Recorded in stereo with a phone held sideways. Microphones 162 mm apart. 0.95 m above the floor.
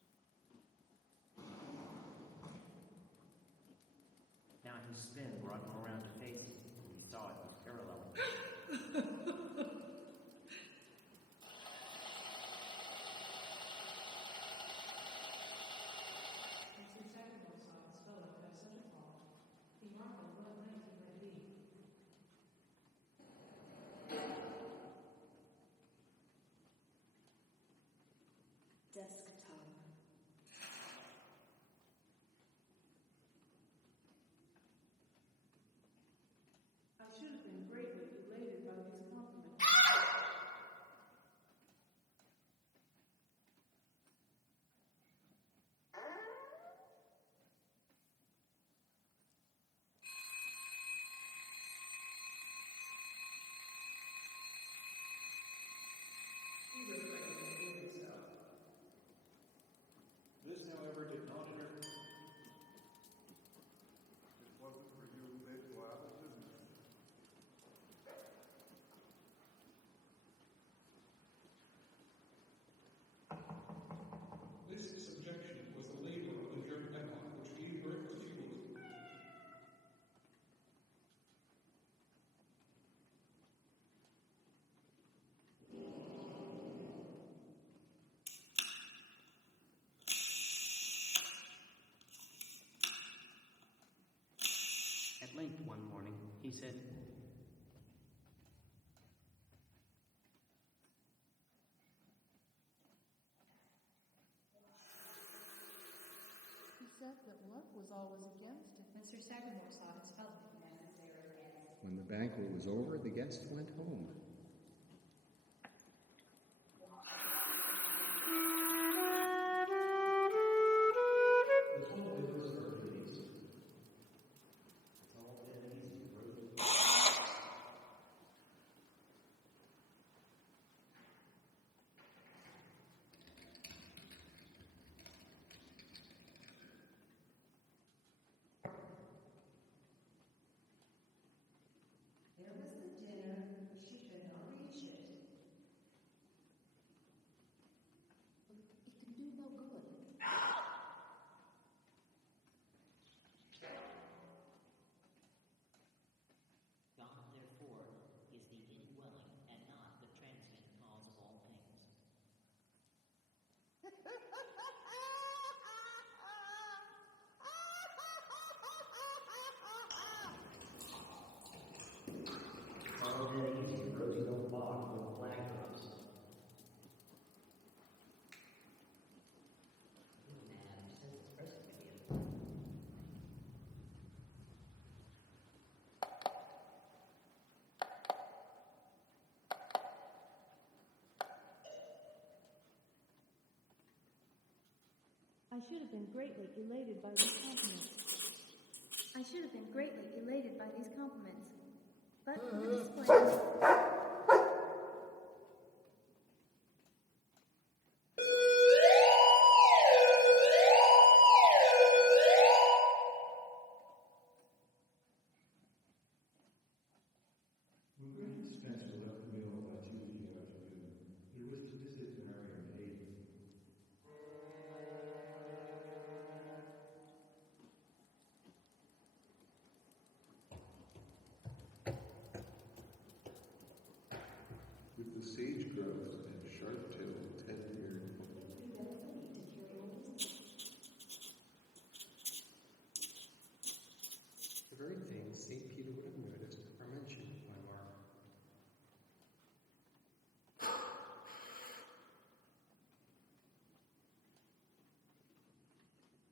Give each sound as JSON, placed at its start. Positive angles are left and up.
{"t": 1.4, "sound": "a drawer", "side_deg": 20, "distance_m": 1.9}
{"t": 4.6, "sound": "a man speaking", "side_deg": 10, "distance_m": 1.9}
{"t": 8.2, "sound": "a giggle", "side_deg": -80, "distance_m": 1.2}
{"t": 11.4, "sound": "sawing", "side_deg": 25, "distance_m": 1.2}
{"t": 16.8, "sound": "a woman speaking", "side_deg": -75, "distance_m": 3.5}
{"t": 23.2, "sound": "a sliding door", "side_deg": 65, "distance_m": 1.5}
{"t": 28.9, "sound": "a woman speaking", "side_deg": 5, "distance_m": 2.0}
{"t": 30.5, "sound": "crumpling", "side_deg": 70, "distance_m": 3.0}
{"t": 37.0, "sound": "a woman speaking", "side_deg": -65, "distance_m": 2.5}
{"t": 39.6, "sound": "a scream", "side_deg": 50, "distance_m": 2.0}
{"t": 45.9, "sound": "a squeak", "side_deg": 20, "distance_m": 0.5}
{"t": 50.0, "sound": "a phone ringing", "side_deg": -30, "distance_m": 1.4}
{"t": 56.7, "sound": "a woman speaking", "side_deg": -80, "distance_m": 3.5}
{"t": 60.4, "sound": "a man speaking", "side_deg": -40, "distance_m": 2.5}
{"t": 61.8, "sound": "a clink", "side_deg": 55, "distance_m": 1.3}
{"t": 64.3, "sound": "a man speaking", "side_deg": 15, "distance_m": 1.9}
{"t": 67.6, "sound": "a zipper", "side_deg": 25, "distance_m": 2.5}
{"t": 73.3, "sound": "knocking", "side_deg": -20, "distance_m": 1.4}
{"t": 74.7, "sound": "a man speaking", "side_deg": -40, "distance_m": 5.5}
{"t": 78.8, "sound": "a cat meowing", "side_deg": -5, "distance_m": 2.5}
{"t": 85.6, "sound": "tape being pulled", "side_deg": -60, "distance_m": 7.0}
{"t": 88.3, "sound": "a camera shutter", "side_deg": -35, "distance_m": 1.3}
{"t": 95.2, "sound": "a man speaking", "side_deg": 5, "distance_m": 1.6}
{"t": 96.9, "sound": "an explosion", "side_deg": 40, "distance_m": 1.6}
{"t": 103.5, "sound": "a running tap", "side_deg": -80, "distance_m": 7.5}
{"t": 106.8, "sound": "a woman speaking", "side_deg": 25, "distance_m": 1.1}
{"t": 108.9, "sound": "a woman speaking", "side_deg": -60, "distance_m": 1.7}
{"t": 110.4, "sound": "a woman speaking", "side_deg": 55, "distance_m": 5.5}
{"t": 111.8, "sound": "a man speaking", "side_deg": -70, "distance_m": 0.7}
{"t": 115.6, "sound": "a running tap", "side_deg": 10, "distance_m": 0.5}
{"t": 118.3, "sound": "a flute", "side_deg": 5, "distance_m": 0.7}
{"t": 121.7, "sound": "a man speaking", "side_deg": 60, "distance_m": 5.0}
{"t": 125.0, "sound": "a man speaking", "side_deg": -45, "distance_m": 4.0}
{"t": 126.6, "sound": "a drill", "side_deg": 35, "distance_m": 1.0}
{"t": 130.9, "sound": "a cupboard door", "side_deg": -75, "distance_m": 7.0}
{"t": 133.1, "sound": "typing on a keyboard", "side_deg": 60, "distance_m": 1.7}
{"t": 138.6, "sound": "tapping", "side_deg": -55, "distance_m": 1.6}
{"t": 142.4, "sound": "a woman speaking", "side_deg": -75, "distance_m": 7.5}
{"t": 148.5, "sound": "a woman speaking", "side_deg": 25, "distance_m": 2.0}
{"t": 150.2, "sound": "a scream", "side_deg": 55, "distance_m": 0.7}
{"t": 152.7, "sound": "footsteps", "side_deg": -75, "distance_m": 4.0}
{"t": 157.0, "sound": "a man speaking", "side_deg": -40, "distance_m": 2.5}
{"t": 163.8, "sound": "laughter", "side_deg": 25, "distance_m": 1.2}
{"t": 169.9, "sound": "chewing", "side_deg": 55, "distance_m": 5.5}
{"t": 172.9, "sound": "a man speaking", "side_deg": 10, "distance_m": 6.5}
{"t": 178.3, "sound": "a finger snap", "side_deg": 5, "distance_m": 2.5}
{"t": 180.2, "sound": "a man speaking", "side_deg": -70, "distance_m": 3.5}
{"t": 182.1, "sound": "an explosion", "side_deg": 25, "distance_m": 0.7}
{"t": 186.0, "sound": "an alarm clock", "side_deg": 25, "distance_m": 0.5}
{"t": 191.6, "sound": "a cowbell", "side_deg": -50, "distance_m": 6.5}
{"t": 195.5, "sound": "a woman speaking", "side_deg": -40, "distance_m": 0.5}
{"t": 197.2, "sound": "writing", "side_deg": 15, "distance_m": 1.0}
{"t": 199.1, "sound": "a woman speaking", "side_deg": 80, "distance_m": 1.2}
{"t": 202.4, "sound": "a dog barking", "side_deg": -5, "distance_m": 0.8}
{"t": 208.2, "sound": "a siren", "side_deg": 55, "distance_m": 5.5}
{"t": 218.0, "sound": "a man speaking", "side_deg": -55, "distance_m": 7.5}
{"t": 224.0, "sound": "a violin", "side_deg": -30, "distance_m": 5.0}
{"t": 230.5, "sound": "running footsteps", "side_deg": 50, "distance_m": 1.6}
{"t": 235.0, "sound": "a man speaking", "side_deg": 65, "distance_m": 2.0}
{"t": 238.3, "sound": "a woman speaking", "side_deg": -45, "distance_m": 3.0}
{"t": 240.2, "sound": "writing", "side_deg": -35, "distance_m": 0.6}
{"t": 244.7, "sound": "a man speaking", "side_deg": 65, "distance_m": 1.9}
{"t": 250.6, "sound": "breathing", "side_deg": 60, "distance_m": 1.0}